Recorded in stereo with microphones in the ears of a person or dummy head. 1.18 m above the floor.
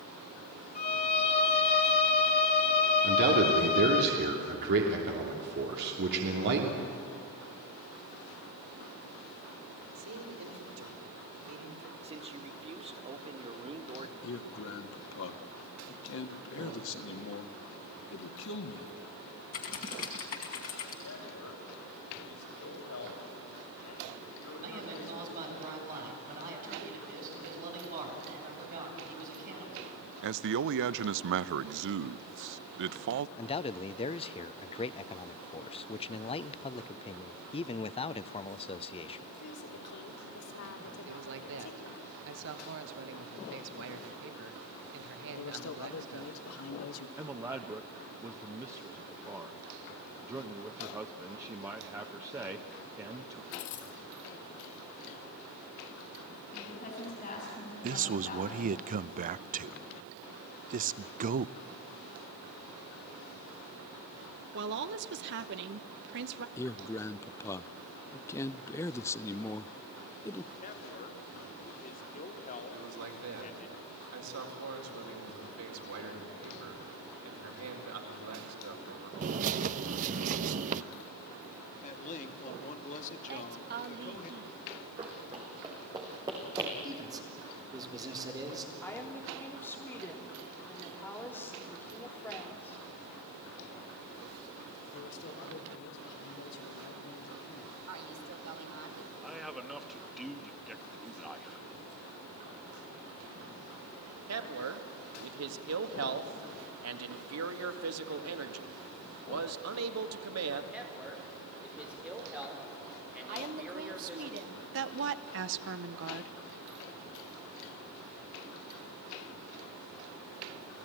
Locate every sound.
0.8 s a violin: 35° left (ahead or behind), 3 m
3.0 s a man speaking: 55° right (ahead or behind), 2.5 m
9.9 s a man speaking: 75° right (ahead or behind), 5 m
12.0 s a man speaking: 30° right (ahead or behind), 1.7 m
14.2 s a man speaking: 70° left (ahead or behind), 1.5 m
19.5 s typing on a keyboard: 40° left (ahead or behind), 1.5 m
21.0 s a man speaking: 85° left, 8 m
24.5 s a man speaking: 45° right (ahead or behind), 7.5 m
30.2 s a man speaking: 60° right (ahead or behind), 0.6 m
33.4 s a man speaking: 25° left (ahead or behind), 0.5 m
39.4 s a woman speaking: 85° left, 4 m
41.0 s a man speaking: 65° right (ahead or behind), 1.2 m
45.3 s a man speaking: 80° left, 1.0 m
47.2 s a man speaking: 10° right (ahead or behind), 0.7 m
53.5 s a dropped coin: 45° left (ahead or behind), 1.1 m
56.5 s a woman speaking: 45° left (ahead or behind), 8 m
57.8 s a man speaking: 40° right (ahead or behind), 0.5 m
64.5 s a woman speaking: 60° right (ahead or behind), 0.9 m
66.6 s a man speaking: 15° left (ahead or behind), 0.5 m
70.6 s a man speaking: 45° left (ahead or behind), 1.7 m
72.7 s a man speaking: 75° right (ahead or behind), 4 m
79.2 s a bird: 40° right (ahead or behind), 0.8 m
81.8 s a man speaking: 40° left (ahead or behind), 2 m
83.3 s a woman speaking: 45° right (ahead or behind), 0.7 m
84.7 s running footsteps: 35° right (ahead or behind), 4.5 m; by 86.7 s 15° right (ahead or behind), 5 m
86.8 s a man speaking: 20° right (ahead or behind), 3.5 m
88.8 s a woman speaking: 10° left (ahead or behind), 3.5 m
94.9 s a man speaking: 65° left (ahead or behind), 4 m
97.9 s a woman speaking: 90° right, 3.5 m
99.2 s a man speaking: centre (ahead or behind), 1.2 m
104.3 s a man speaking: 75° right (ahead or behind), 1.8 m
110.7 s a man speaking: 10° right (ahead or behind), 4.5 m
113.3 s a woman speaking: 45° right (ahead or behind), 2 m
114.7 s a woman speaking: 55° right (ahead or behind), 0.9 m